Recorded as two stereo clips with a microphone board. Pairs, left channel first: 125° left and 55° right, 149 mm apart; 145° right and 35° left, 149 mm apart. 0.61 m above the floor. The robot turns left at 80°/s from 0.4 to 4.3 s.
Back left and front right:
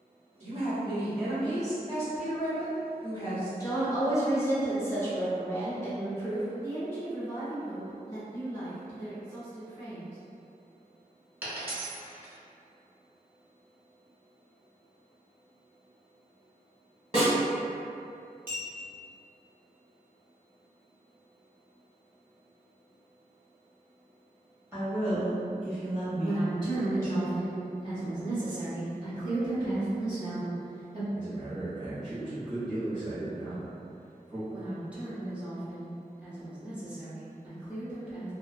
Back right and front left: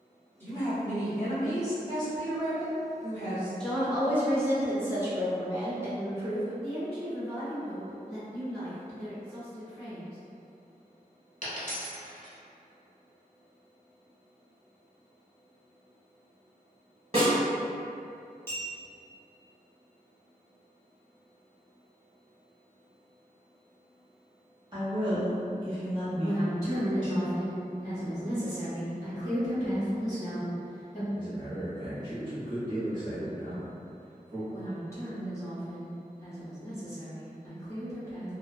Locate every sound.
0.4 s a woman speaking: 70° right, 1.2 m; by 3.5 s 40° left, 1.2 m
3.6 s a woman speaking: 140° left, 0.7 m; by 6.5 s 80° left, 0.7 m
6.6 s a woman speaking: 70° left, 1.2 m
11.4 s a dropped coin: 130° right, 0.8 m
17.1 s a snare drum: 10° right, 1.2 m
18.5 s a clink: 70° right, 1.0 m
24.7 s a woman speaking: 5° left, 1.3 m
26.2 s a woman speaking: 95° right, 1.1 m
31.1 s a man speaking: 5° right, 0.9 m
34.5 s a woman speaking: 125° right, 0.8 m